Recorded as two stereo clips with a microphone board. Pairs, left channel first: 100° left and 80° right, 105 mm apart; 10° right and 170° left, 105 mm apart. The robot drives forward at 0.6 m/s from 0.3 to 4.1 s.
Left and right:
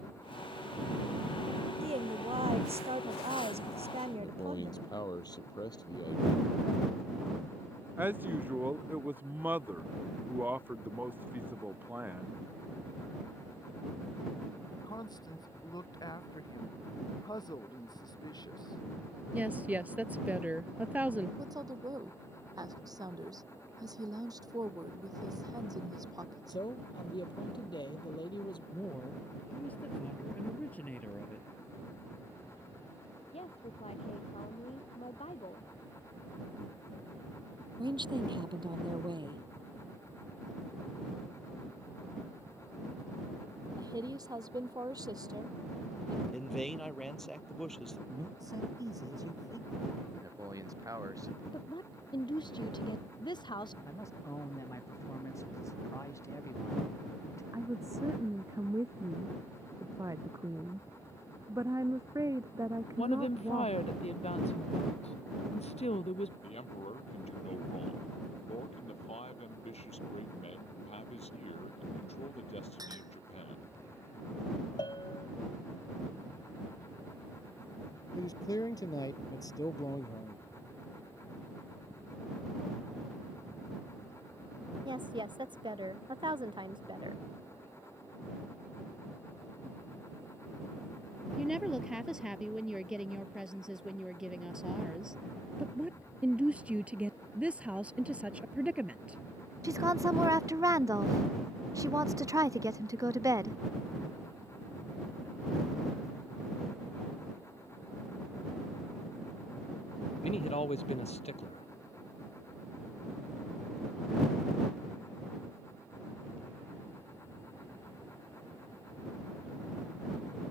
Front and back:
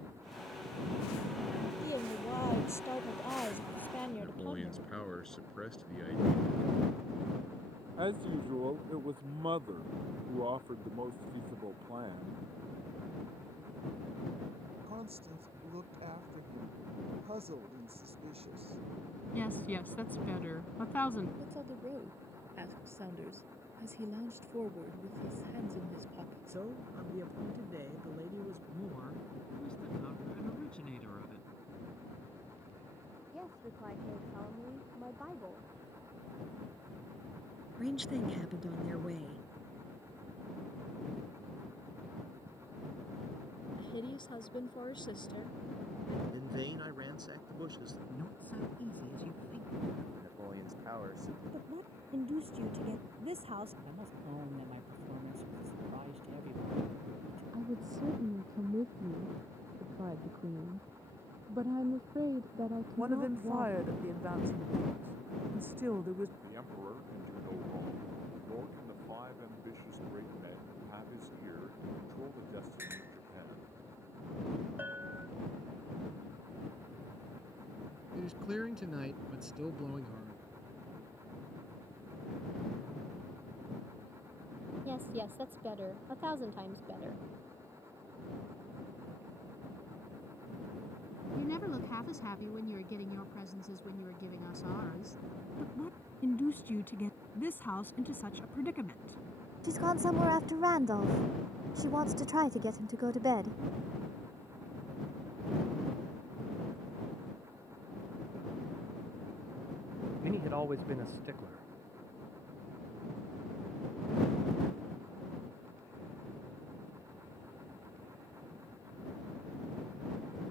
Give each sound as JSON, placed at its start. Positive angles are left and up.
{"t": 1.8, "sound": "a woman speaking", "azimuth_deg": -65}
{"t": 4.1, "sound": "a man speaking", "azimuth_deg": 75}
{"t": 8.0, "sound": "a man speaking", "azimuth_deg": -150}
{"t": 14.8, "sound": "a woman speaking", "azimuth_deg": 150}
{"t": 19.3, "sound": "a woman speaking", "azimuth_deg": -40}
{"t": 21.4, "sound": "a woman speaking", "azimuth_deg": -125}
{"t": 26.5, "sound": "a man speaking", "azimuth_deg": 115}
{"t": 28.7, "sound": "a woman speaking", "azimuth_deg": 55}
{"t": 33.3, "sound": "a woman speaking", "azimuth_deg": 85}
{"t": 37.8, "sound": "a woman speaking", "azimuth_deg": -105}
{"t": 43.8, "sound": "a woman speaking", "azimuth_deg": -40}
{"t": 46.3, "sound": "a man speaking", "azimuth_deg": -175}
{"t": 48.1, "sound": "a man speaking", "azimuth_deg": -75}
{"t": 50.1, "sound": "a man speaking", "azimuth_deg": -135}
{"t": 51.5, "sound": "a woman speaking", "azimuth_deg": 145}
{"t": 53.9, "sound": "a man speaking", "azimuth_deg": 160}
{"t": 57.5, "sound": "a woman speaking", "azimuth_deg": -135}
{"t": 63.0, "sound": "a woman speaking", "azimuth_deg": 100}
{"t": 66.4, "sound": "a man speaking", "azimuth_deg": 110}
{"t": 72.8, "sound": "a clink", "azimuth_deg": -125}
{"t": 74.8, "sound": "a bell", "azimuth_deg": 105}
{"t": 78.1, "sound": "a man speaking", "azimuth_deg": 90}
{"t": 84.8, "sound": "a woman speaking", "azimuth_deg": -120}
{"t": 91.4, "sound": "a woman speaking", "azimuth_deg": 0}
{"t": 95.6, "sound": "a woman speaking", "azimuth_deg": -30}
{"t": 99.6, "sound": "a woman speaking", "azimuth_deg": -140}
{"t": 110.2, "sound": "a man speaking", "azimuth_deg": 105}